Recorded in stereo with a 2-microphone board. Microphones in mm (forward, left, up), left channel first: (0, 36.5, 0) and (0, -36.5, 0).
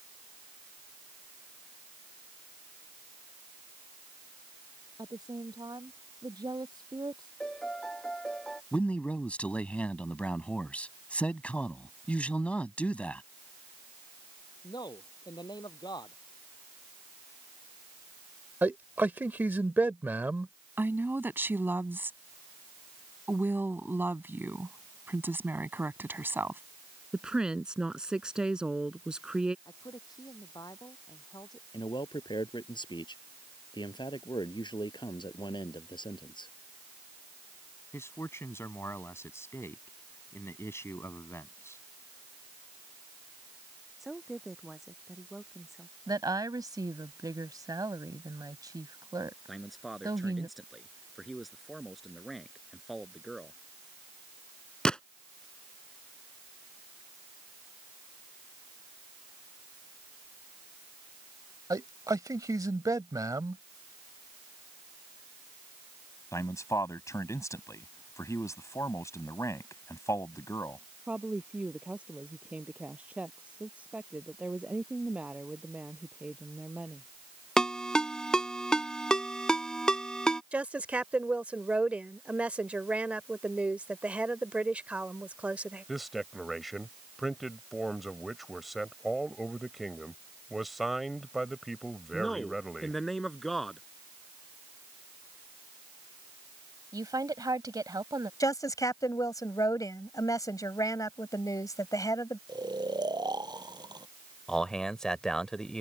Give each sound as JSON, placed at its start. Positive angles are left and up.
{"t": 5.0, "sound": "a woman speaking", "side_deg": -60}
{"t": 7.4, "sound": "a piano", "side_deg": 5}
{"t": 8.7, "sound": "a man speaking", "side_deg": 15}
{"t": 14.6, "sound": "a man speaking", "side_deg": 65}
{"t": 18.6, "sound": "a man speaking", "side_deg": -25}
{"t": 20.8, "sound": "a woman speaking", "side_deg": -25}
{"t": 27.1, "sound": "a woman speaking", "side_deg": -10}
{"t": 29.6, "sound": "a woman speaking", "side_deg": 60}
{"t": 31.7, "sound": "a man speaking", "side_deg": 80}
{"t": 37.9, "sound": "a man speaking", "side_deg": 35}
{"t": 44.0, "sound": "a woman speaking", "side_deg": -5}
{"t": 46.1, "sound": "a woman speaking", "side_deg": -55}
{"t": 49.5, "sound": "a man speaking", "side_deg": 0}
{"t": 54.9, "sound": "a gunshot", "side_deg": 10}
{"t": 61.7, "sound": "a man speaking", "side_deg": -50}
{"t": 66.3, "sound": "a man speaking", "side_deg": 40}
{"t": 71.1, "sound": "a woman speaking", "side_deg": -15}
{"t": 77.6, "sound": "a ringtone", "side_deg": 10}
{"t": 80.5, "sound": "a woman speaking", "side_deg": -15}
{"t": 85.9, "sound": "a man speaking", "side_deg": 0}
{"t": 92.1, "sound": "a man speaking", "side_deg": 5}
{"t": 96.9, "sound": "a woman speaking", "side_deg": -55}
{"t": 98.4, "sound": "a woman speaking", "side_deg": 50}
{"t": 102.5, "sound": "snoring", "side_deg": -70}
{"t": 104.5, "sound": "a man speaking", "side_deg": 10}